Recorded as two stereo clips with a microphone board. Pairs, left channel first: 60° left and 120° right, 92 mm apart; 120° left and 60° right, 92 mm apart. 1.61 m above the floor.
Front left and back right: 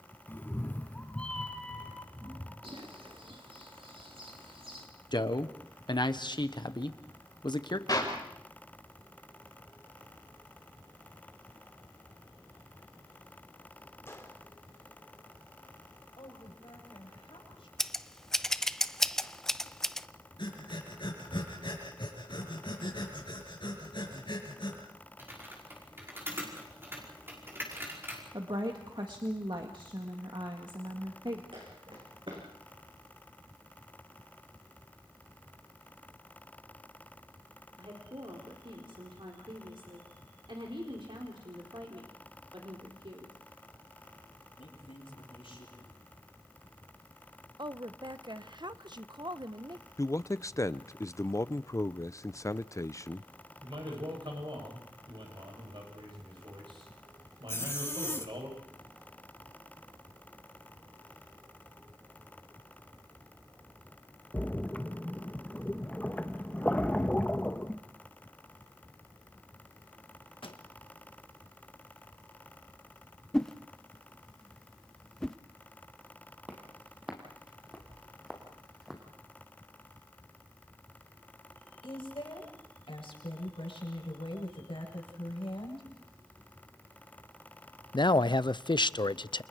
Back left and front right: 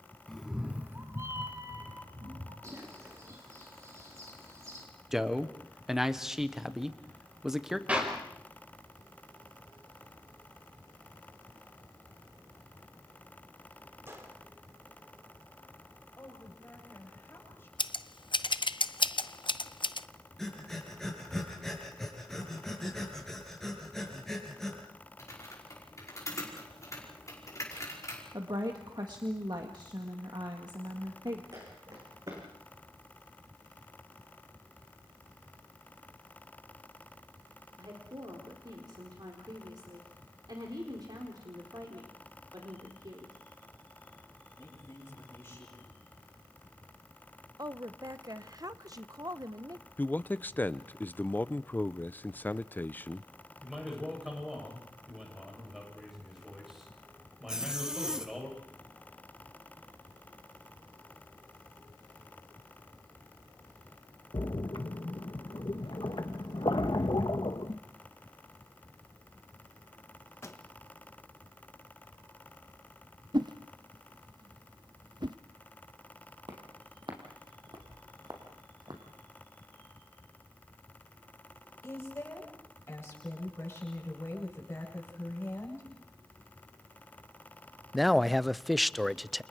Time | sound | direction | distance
0.3 | a cat meowing | 35° left | 1.7 m
2.6 | a bird | 115° right | 4 m
5.1 | a man speaking | 25° left | 1.3 m
7.9 | a clap | 15° left | 5.5 m
14.1 | a gunshot | straight ahead | 3 m
16.2 | a woman speaking | 55° left | 9 m
17.8 | scissors | 145° left | 0.6 m
20.4 | breathing | 35° left | 7 m
25.2 | typing on a keyboard | 175° left | 5.5 m
28.3 | a woman speaking | 95° right | 1.8 m
31.5 | footsteps | 105° right | 6.5 m
37.8 | a woman speaking | 100° right | 4 m
44.6 | a man speaking | 55° left | 9.5 m
47.6 | a woman speaking | 100° right | 0.9 m
50.0 | a man speaking | 65° left | 0.5 m
53.6 | a man speaking | 145° right | 8.5 m
57.5 | a zipper | 15° left | 1.3 m
64.3 | a splash | 130° left | 1.2 m
70.4 | a pop | 65° left | 1.5 m
73.3 | a whoosh | 25° right | 0.6 m
76.5 | footsteps | 45° right | 3.5 m
81.8 | a woman speaking | 60° left | 9 m
87.9 | a man speaking | 30° left | 0.5 m